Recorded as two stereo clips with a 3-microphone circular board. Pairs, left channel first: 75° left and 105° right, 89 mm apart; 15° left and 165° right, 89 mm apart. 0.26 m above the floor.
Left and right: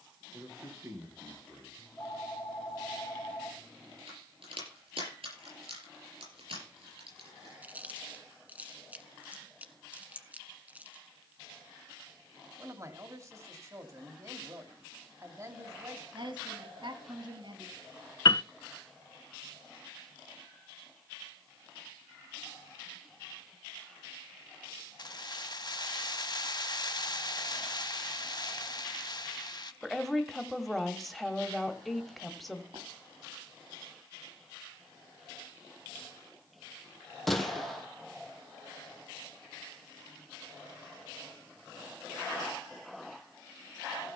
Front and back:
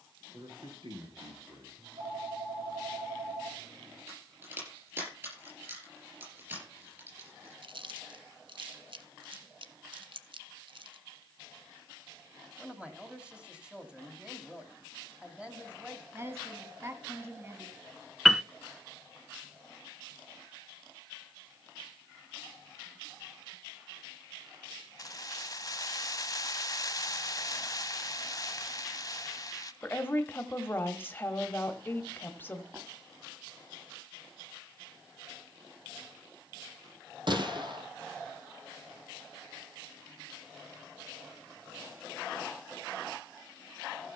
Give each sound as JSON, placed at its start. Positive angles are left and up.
{"t": 0.3, "sound": "a man speaking", "azimuth_deg": -155, "distance_m": 5.5}
{"t": 1.8, "sound": "a phone ringing", "azimuth_deg": 160, "distance_m": 2.5}
{"t": 4.1, "sound": "a crack", "azimuth_deg": -100, "distance_m": 9.0}
{"t": 7.6, "sound": "chewing", "azimuth_deg": -175, "distance_m": 1.2}
{"t": 12.6, "sound": "a man speaking", "azimuth_deg": -95, "distance_m": 1.8}
{"t": 16.1, "sound": "a woman speaking", "azimuth_deg": -110, "distance_m": 1.7}
{"t": 18.2, "sound": "a piano", "azimuth_deg": 110, "distance_m": 0.5}
{"t": 25.0, "sound": "keys jangling", "azimuth_deg": 55, "distance_m": 1.0}
{"t": 29.8, "sound": "a woman speaking", "azimuth_deg": -15, "distance_m": 1.2}
{"t": 32.7, "sound": "tapping", "azimuth_deg": -105, "distance_m": 8.0}
{"t": 37.3, "sound": "a gunshot", "azimuth_deg": 165, "distance_m": 1.8}